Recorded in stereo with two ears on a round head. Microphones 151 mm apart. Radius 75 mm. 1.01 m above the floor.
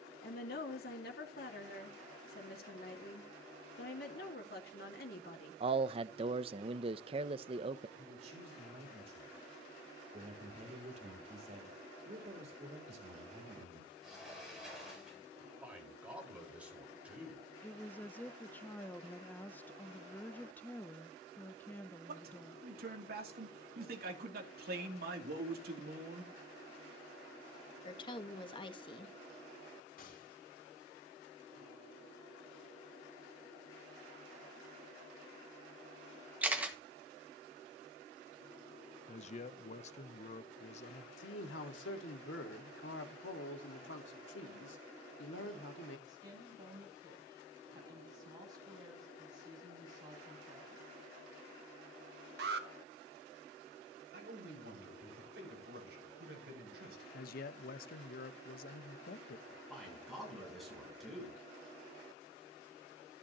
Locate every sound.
0.2 s a woman speaking: 60° left (ahead or behind), 2 m
5.6 s a man speaking: 35° right (ahead or behind), 0.5 m
8.0 s a man speaking: 40° right (ahead or behind), 2.5 m
14.0 s a sliding door: centre (ahead or behind), 7.5 m
15.4 s a man speaking: 10° right (ahead or behind), 4.5 m
17.6 s a woman speaking: 10° left (ahead or behind), 0.5 m
22.1 s a man speaking: 60° right (ahead or behind), 2.5 m
27.9 s a woman speaking: 30° left (ahead or behind), 1.2 m
30.0 s a gunshot: 50° left (ahead or behind), 2.5 m
36.4 s a camera shutter: 10° right (ahead or behind), 1.5 m
39.1 s a man speaking: 40° left (ahead or behind), 0.7 m
41.2 s a man speaking: 85° left, 1.9 m
46.1 s a woman speaking: 25° right (ahead or behind), 8.5 m
52.4 s an alarm: 65° right (ahead or behind), 1.4 m
54.1 s a man speaking: 65° right (ahead or behind), 5.5 m
57.1 s a man speaking: 55° left (ahead or behind), 0.6 m
59.5 s a man speaking: centre (ahead or behind), 8.5 m